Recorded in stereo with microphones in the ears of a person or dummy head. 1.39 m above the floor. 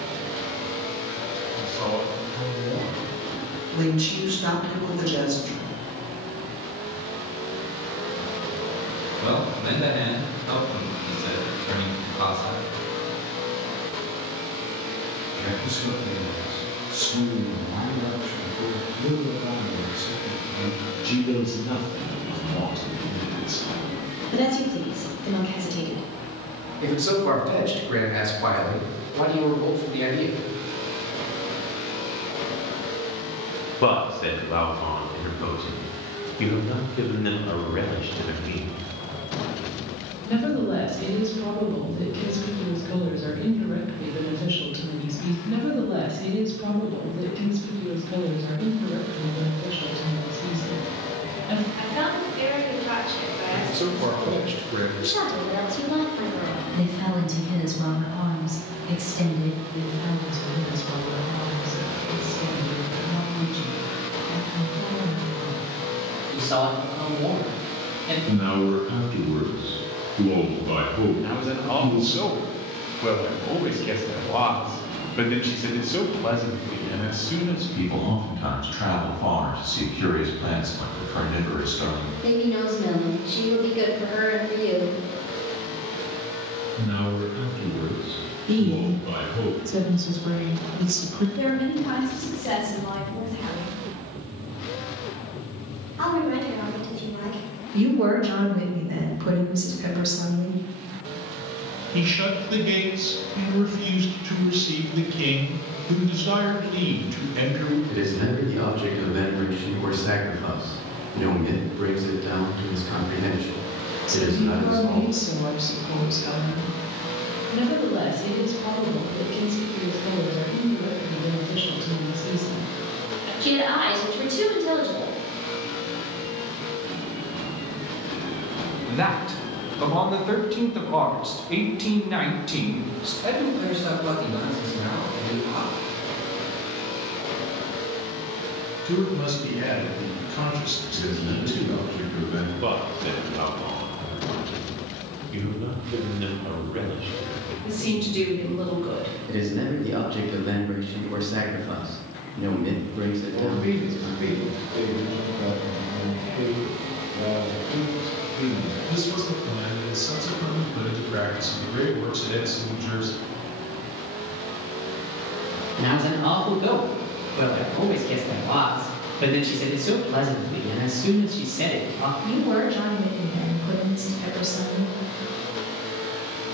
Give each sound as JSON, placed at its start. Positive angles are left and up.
{"t": 1.6, "sound": "a man speaking", "side_deg": -10, "distance_m": 1.7}
{"t": 3.7, "sound": "a woman speaking", "side_deg": -70, "distance_m": 1.5}
{"t": 9.2, "sound": "a man speaking", "side_deg": -65, "distance_m": 1.0}
{"t": 15.4, "sound": "a man speaking", "side_deg": -75, "distance_m": 0.9}
{"t": 21.0, "sound": "a man speaking", "side_deg": 20, "distance_m": 1.2}
{"t": 24.3, "sound": "a woman speaking", "side_deg": 60, "distance_m": 0.9}
{"t": 26.8, "sound": "a man speaking", "side_deg": -75, "distance_m": 1.3}
{"t": 33.8, "sound": "a man speaking", "side_deg": 55, "distance_m": 0.6}
{"t": 40.2, "sound": "a woman speaking", "side_deg": 15, "distance_m": 1.0}
{"t": 45.5, "sound": "a woman speaking", "side_deg": -20, "distance_m": 0.8}
{"t": 51.8, "sound": "a woman speaking", "side_deg": -80, "distance_m": 1.5}
{"t": 53.5, "sound": "a man speaking", "side_deg": -40, "distance_m": 0.5}
{"t": 55.0, "sound": "a woman speaking", "side_deg": 60, "distance_m": 0.7}
{"t": 56.7, "sound": "a woman speaking", "side_deg": -85, "distance_m": 1.7}
{"t": 59.7, "sound": "a woman speaking", "side_deg": 60, "distance_m": 1.1}
{"t": 66.3, "sound": "a man speaking", "side_deg": -5, "distance_m": 1.2}
{"t": 68.3, "sound": "a man speaking", "side_deg": -70, "distance_m": 0.7}
{"t": 71.2, "sound": "a man speaking", "side_deg": 10, "distance_m": 0.7}
{"t": 77.8, "sound": "a man speaking", "side_deg": 75, "distance_m": 1.4}
{"t": 82.2, "sound": "a woman speaking", "side_deg": 30, "distance_m": 0.7}
{"t": 86.8, "sound": "a man speaking", "side_deg": -85, "distance_m": 1.7}
{"t": 88.5, "sound": "a woman speaking", "side_deg": -65, "distance_m": 0.6}
{"t": 91.4, "sound": "a woman speaking", "side_deg": 25, "distance_m": 0.8}
{"t": 96.0, "sound": "a woman speaking", "side_deg": -85, "distance_m": 1.6}
{"t": 97.7, "sound": "a woman speaking", "side_deg": -65, "distance_m": 1.0}
{"t": 101.9, "sound": "a man speaking", "side_deg": -80, "distance_m": 0.8}
{"t": 107.9, "sound": "a man speaking", "side_deg": -85, "distance_m": 1.3}
{"t": 114.1, "sound": "a woman speaking", "side_deg": 55, "distance_m": 0.8}
{"t": 117.5, "sound": "a woman speaking", "side_deg": 35, "distance_m": 1.0}
{"t": 123.4, "sound": "a woman speaking", "side_deg": -30, "distance_m": 1.5}
{"t": 128.8, "sound": "a man speaking", "side_deg": 0, "distance_m": 0.7}
{"t": 133.2, "sound": "a man speaking", "side_deg": -30, "distance_m": 1.0}
{"t": 138.8, "sound": "a man speaking", "side_deg": 60, "distance_m": 1.1}
{"t": 140.9, "sound": "a man speaking", "side_deg": 65, "distance_m": 1.0}
{"t": 142.6, "sound": "a man speaking", "side_deg": -45, "distance_m": 0.5}
{"t": 147.6, "sound": "a woman speaking", "side_deg": -5, "distance_m": 1.4}
{"t": 149.3, "sound": "a man speaking", "side_deg": -20, "distance_m": 0.8}
{"t": 153.3, "sound": "a man speaking", "side_deg": -55, "distance_m": 0.9}
{"t": 158.9, "sound": "a man speaking", "side_deg": -80, "distance_m": 1.8}
{"t": 165.8, "sound": "a man speaking", "side_deg": -40, "distance_m": 0.8}
{"t": 172.2, "sound": "a woman speaking", "side_deg": -10, "distance_m": 1.7}